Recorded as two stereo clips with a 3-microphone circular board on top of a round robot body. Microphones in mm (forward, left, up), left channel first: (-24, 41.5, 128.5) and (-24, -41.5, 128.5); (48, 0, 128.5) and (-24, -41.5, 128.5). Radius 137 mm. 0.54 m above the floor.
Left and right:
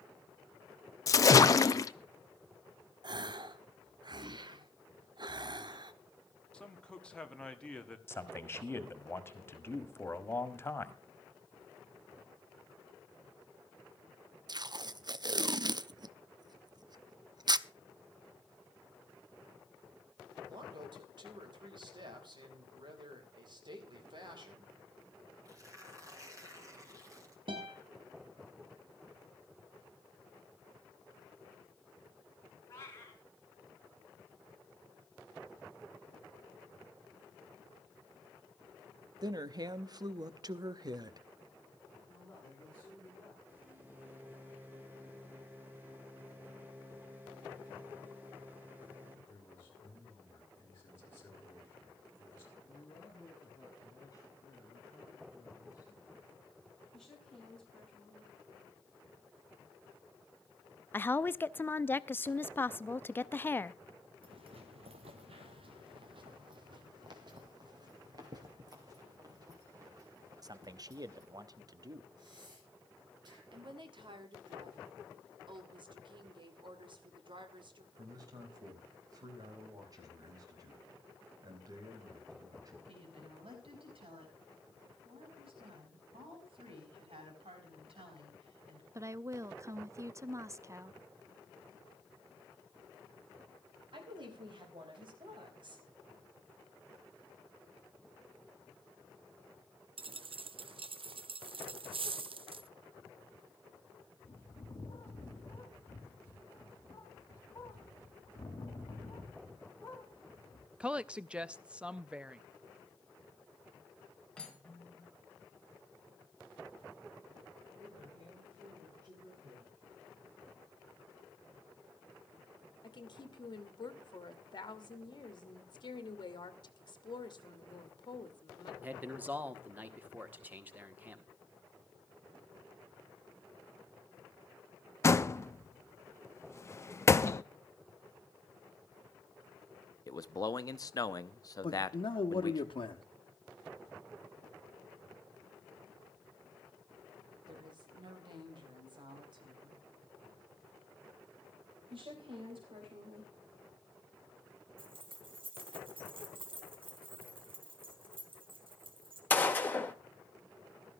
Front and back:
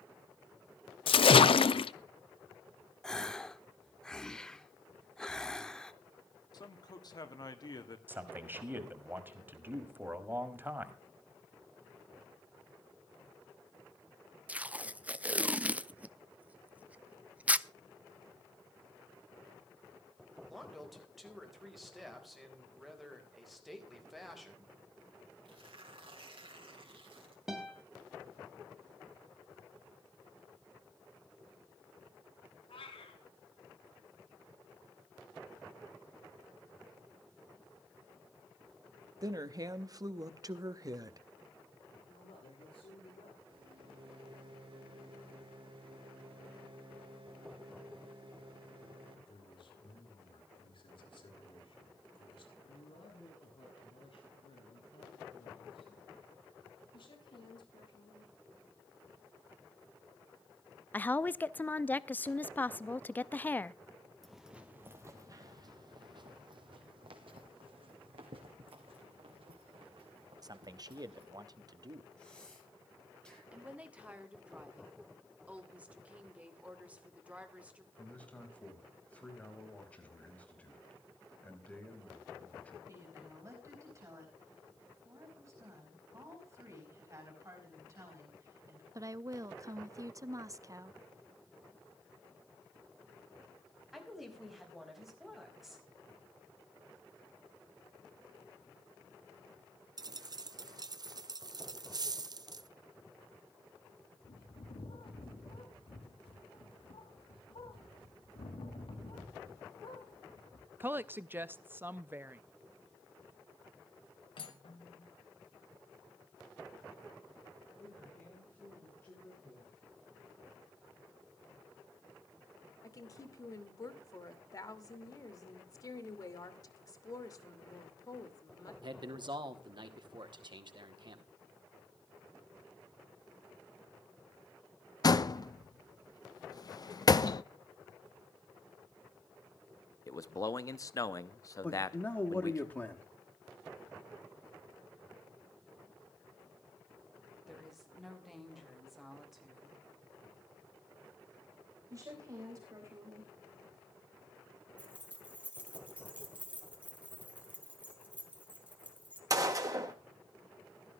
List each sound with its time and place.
1.1 s a splash: 40° left, 0.7 m
3.0 s a gasp: 55° right, 0.8 m
6.5 s a man speaking: 15° left, 1.8 m
8.1 s a man speaking: 145° left, 2.0 m
14.5 s tape being pulled: 80° right, 0.7 m
20.5 s a man speaking: 60° right, 4 m
25.4 s tearing paper: 140° right, 3.5 m
27.5 s a guitar: 65° right, 3 m
32.7 s a cat meowing: 30° left, 4 m
39.2 s a woman speaking: 115° right, 1.1 m
42.1 s a man speaking: 15° left, 8.5 m
43.5 s a microwave: 160° right, 2.5 m
49.3 s a man speaking: 25° left, 4.5 m
52.6 s a man speaking: 40° left, 5.5 m
56.9 s a woman speaking: 5° left, 7 m
60.9 s a woman speaking: 70° left, 0.7 m
64.2 s footsteps: 60° right, 0.8 m; by 71.2 s 140° right, 4 m
70.4 s a man speaking: 125° right, 1.1 m
72.2 s breathing: 50° right, 6.5 m
73.5 s a woman speaking: 75° right, 2.5 m
78.0 s a man speaking: 45° right, 4.5 m
82.9 s a woman speaking: 95° right, 9 m
89.0 s a woman speaking: 125° right, 0.7 m
93.9 s a woman speaking: 65° right, 5 m
100.0 s a dropped coin: 105° right, 0.7 m
104.2 s a bird: 30° left, 3.5 m
110.8 s a woman speaking: 150° right, 0.6 m
114.4 s cutlery clinking: 10° left, 2.5 m
117.8 s a woman speaking: 30° right, 8.5 m
122.8 s a woman speaking: 70° left, 1.9 m
128.8 s a man speaking: 160° right, 1.8 m
135.0 s a door slam: 45° left, 0.7 m
140.1 s a man speaking: 65° left, 0.8 m
141.6 s a man speaking: 95° left, 1.3 m
147.5 s a woman speaking: 65° right, 3.5 m
151.9 s a woman speaking: 100° right, 4 m
154.8 s keys jangling: 75° right, 2.5 m
159.3 s a gunshot: 160° left, 1.3 m